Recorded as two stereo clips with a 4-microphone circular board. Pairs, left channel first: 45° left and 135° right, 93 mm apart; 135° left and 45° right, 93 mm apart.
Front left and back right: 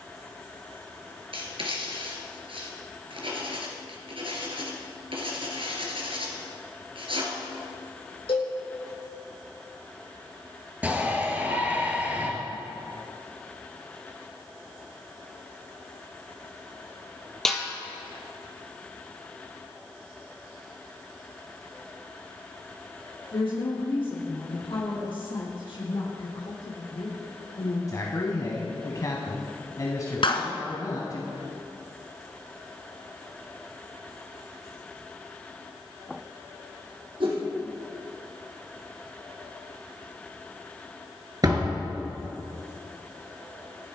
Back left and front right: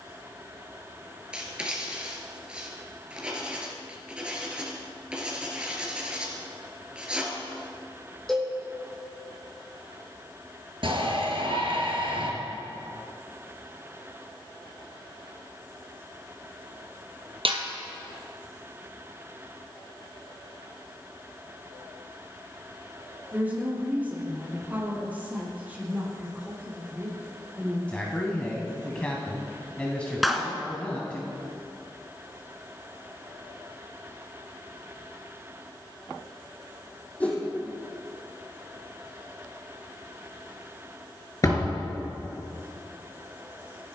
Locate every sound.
1.3 s writing: 125° right, 3 m
8.3 s a cowbell: 45° left, 7.5 m
10.8 s a shout: 65° right, 3.5 m
17.4 s a snare drum: 40° right, 2 m
23.3 s a woman speaking: 25° left, 6 m
27.9 s a man speaking: 65° left, 2.0 m
30.2 s a clap: 45° left, 2 m
37.2 s a whoosh: 150° right, 5 m
41.4 s a door slam: 175° right, 2.5 m